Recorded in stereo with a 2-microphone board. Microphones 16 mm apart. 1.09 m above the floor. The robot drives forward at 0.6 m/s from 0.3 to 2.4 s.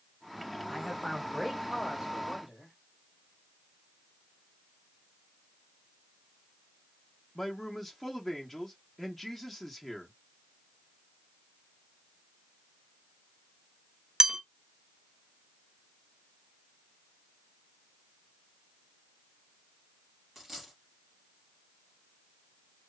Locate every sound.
0.7 s a man speaking: centre (ahead or behind), 1.1 m
7.3 s a man speaking: 10° left (ahead or behind), 0.9 m
14.2 s a bell: 35° right (ahead or behind), 0.5 m
20.4 s a dropped coin: 25° right (ahead or behind), 1.9 m